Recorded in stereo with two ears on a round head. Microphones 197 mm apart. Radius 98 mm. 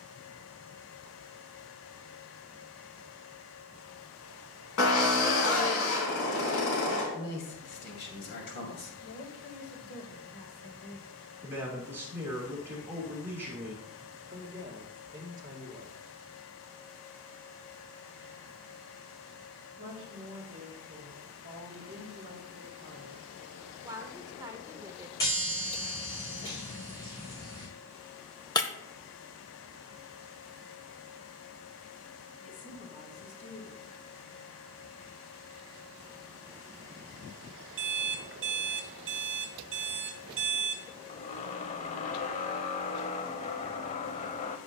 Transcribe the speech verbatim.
Police stations are troubles. The man at the smear looked him over leisurely. And again, anytime you like. Much more therefore, all the intellectual requirements. While he tried to live it. It symbolizes duty.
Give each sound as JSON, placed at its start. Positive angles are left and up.
{"t": 4.8, "sound": "a drill", "side_deg": 65, "distance_m": 3.5}
{"t": 7.1, "sound": "a man speaking", "side_deg": 50, "distance_m": 2.5}
{"t": 9.0, "sound": "a woman speaking", "side_deg": 45, "distance_m": 1.8}
{"t": 11.4, "sound": "a man speaking", "side_deg": -10, "distance_m": 4.0}
{"t": 14.3, "sound": "a man speaking", "side_deg": -15, "distance_m": 1.1}
{"t": 19.8, "sound": "a woman speaking", "side_deg": -25, "distance_m": 4.5}
{"t": 23.8, "sound": "a woman speaking", "side_deg": -15, "distance_m": 0.8}
{"t": 25.2, "sound": "a chime", "side_deg": 15, "distance_m": 5.0}
{"t": 28.6, "sound": "breaking glass", "side_deg": 20, "distance_m": 0.8}
{"t": 32.4, "sound": "a woman speaking", "side_deg": 65, "distance_m": 3.5}
{"t": 37.8, "sound": "an alarm clock", "side_deg": -55, "distance_m": 1.2}
{"t": 41.1, "sound": "a squeak", "side_deg": 30, "distance_m": 0.7}